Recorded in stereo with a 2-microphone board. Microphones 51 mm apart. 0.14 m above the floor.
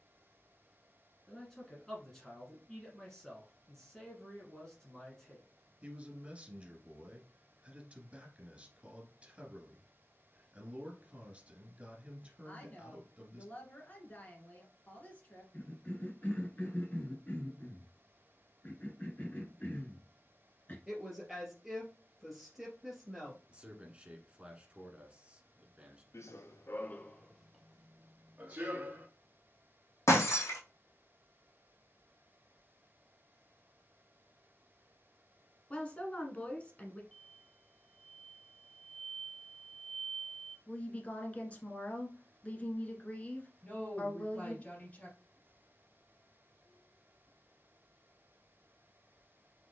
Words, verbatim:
Then I took it of the child, and eat it myself, and savory it was to my taste. He was a messenger boy at a tobacconist called Teverley, and Lord Coniston got him turned I know. out of this. You love her undyingly all this trip. It was as if the stiffness melted. The serpent shape flashed toward us. It vanished. Lisa, grabando. Acción. Well, so long, boys, and we... Will you be gone again tomorrow, leaving me to grieve? No, or will replied you... Johnny Chuck.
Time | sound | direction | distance
1.3 | a man speaking | 10° left (ahead or behind) | 1.5 m
5.8 | a man speaking | 25° right (ahead or behind) | 1.8 m
12.4 | a woman speaking | 35° left (ahead or behind) | 1.8 m
15.5 | a cough | 30° left (ahead or behind) | 2.0 m
20.9 | a woman speaking | 5° right (ahead or behind) | 2 m
23.5 | a man speaking | 25° right (ahead or behind) | 1.3 m
26.1 | running footsteps | 75° left (ahead or behind) | 1.0 m
30.1 | breaking glass | 70° left (ahead or behind) | 2.0 m
35.7 | a woman speaking | 25° left (ahead or behind) | 1.1 m
37.1 | an explosion | 10° left (ahead or behind) | 0.6 m
40.7 | a woman speaking | 30° left (ahead or behind) | 1.3 m
43.6 | a woman speaking | 30° left (ahead or behind) | 3 m